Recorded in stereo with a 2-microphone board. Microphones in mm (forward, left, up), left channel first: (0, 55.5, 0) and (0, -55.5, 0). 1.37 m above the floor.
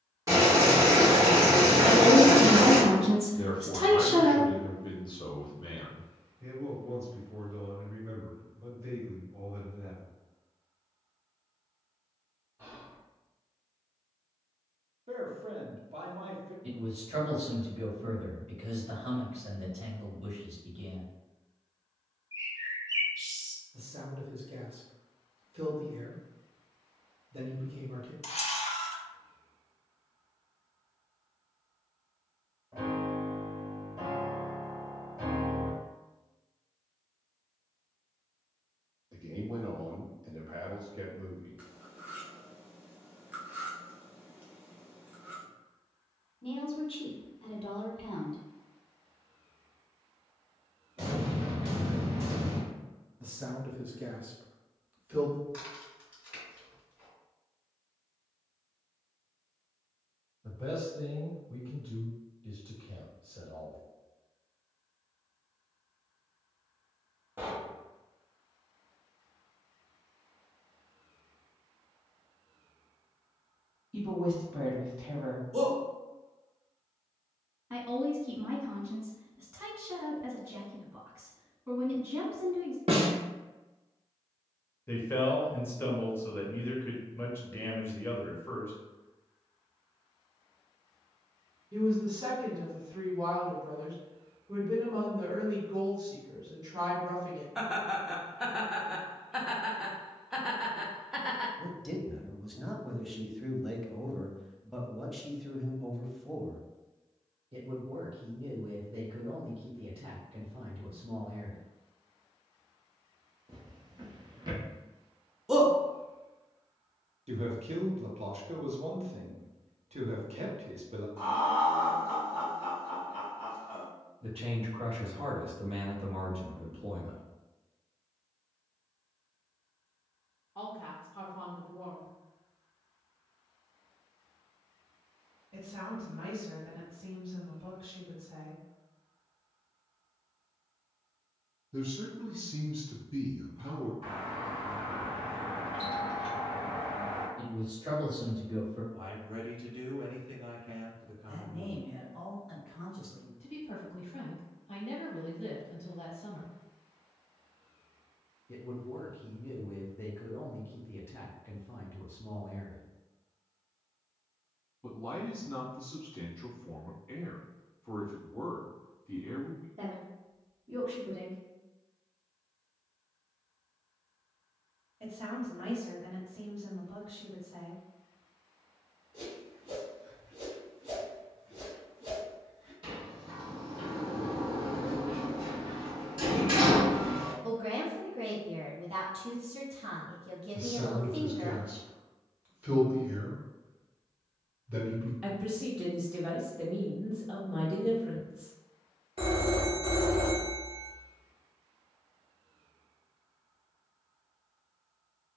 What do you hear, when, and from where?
0.3 s boiling: 30° right (ahead or behind), 1.1 m
1.8 s a woman speaking: 60° right (ahead or behind), 1.6 m
3.4 s a man speaking: 45° left (ahead or behind), 0.6 m
6.4 s a man speaking: 25° right (ahead or behind), 1.2 m
12.6 s whispering: 20° right (ahead or behind), 1.0 m
15.1 s a man speaking: 70° right (ahead or behind), 0.7 m
16.6 s a man speaking: 85° right, 1.0 m
22.3 s a bird: 30° right (ahead or behind), 0.7 m
23.7 s a man speaking: 65° right (ahead or behind), 0.9 m
28.2 s a camera shutter: 80° left, 0.6 m
32.7 s a piano: 30° right (ahead or behind), 1.3 m
39.1 s a man speaking: 40° right (ahead or behind), 0.9 m
41.6 s cutlery clinking: 15° right (ahead or behind), 0.6 m
46.4 s a woman speaking: 55° left (ahead or behind), 0.6 m
51.0 s an explosion: 55° right (ahead or behind), 1.7 m
53.2 s a man speaking: 15° right (ahead or behind), 0.7 m
55.5 s a crack: 10° right (ahead or behind), 1.5 m
60.4 s a man speaking: 55° right (ahead or behind), 1.5 m
67.4 s knocking: 20° right (ahead or behind), 0.6 m
73.9 s a woman speaking: 30° right (ahead or behind), 0.8 m
75.5 s a shout: 80° right, 1.0 m
77.7 s a woman speaking: 25° right (ahead or behind), 0.9 m
82.9 s a snare drum: 60° right (ahead or behind), 0.6 m
84.9 s a man speaking: 20° left (ahead or behind), 0.6 m
91.7 s a woman speaking: 35° right (ahead or behind), 0.9 m
97.5 s laughter: 5° right (ahead or behind), 0.6 m
101.6 s a man speaking: centre (ahead or behind), 0.6 m
107.5 s a man speaking: 55° right (ahead or behind), 0.9 m
113.5 s a drawer: 40° right (ahead or behind), 0.6 m
115.5 s a shout: 5° right (ahead or behind), 0.6 m
117.3 s a man speaking: 80° right, 0.6 m
121.2 s laughter: 20° right (ahead or behind), 1.3 m
124.2 s a man speaking: 65° right (ahead or behind), 0.7 m
130.6 s a woman speaking: 15° left (ahead or behind), 0.5 m
135.5 s a woman speaking: 55° right (ahead or behind), 1.5 m
141.7 s a man speaking: 55° right (ahead or behind), 1.1 m
144.0 s a doorbell: 60° right (ahead or behind), 1.3 m
147.4 s a man speaking: 45° right (ahead or behind), 1.0 m
148.9 s a man speaking: 50° right (ahead or behind), 0.7 m
151.3 s a man speaking: 5° right (ahead or behind), 1.1 m
153.4 s a woman speaking: 70° left (ahead or behind), 0.7 m
158.5 s a man speaking: 20° left (ahead or behind), 0.5 m
164.8 s a man speaking: 15° left (ahead or behind), 1.0 m
169.8 s a woman speaking: 70° right (ahead or behind), 0.7 m
175.0 s a woman speaking: 75° right (ahead or behind), 1.2 m
179.1 s a whoosh: 55° right (ahead or behind), 1.5 m
182.8 s a sliding door: 45° right (ahead or behind), 1.1 m
187.4 s a woman speaking: 65° right (ahead or behind), 0.8 m
190.6 s a man speaking: 15° right (ahead or behind), 1.2 m
195.2 s a woman speaking: 10° right (ahead or behind), 1.2 m
199.2 s a phone ringing: 60° right (ahead or behind), 0.6 m